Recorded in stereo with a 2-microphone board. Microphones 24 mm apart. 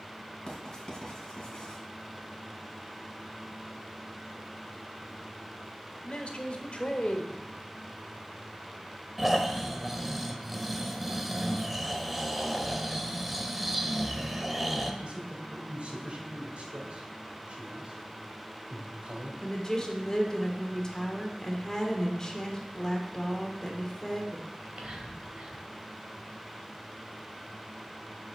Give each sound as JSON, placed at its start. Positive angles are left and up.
{"t": 0.5, "sound": "writing", "side_deg": 30, "distance_m": 2.5}
{"t": 6.0, "sound": "a man speaking", "side_deg": 55, "distance_m": 1.3}
{"t": 9.2, "sound": "snoring", "side_deg": -5, "distance_m": 0.9}
{"t": 15.0, "sound": "a man speaking", "side_deg": -60, "distance_m": 2.0}
{"t": 19.4, "sound": "a woman speaking", "side_deg": 25, "distance_m": 1.5}
{"t": 24.5, "sound": "whispering", "side_deg": -55, "distance_m": 2.0}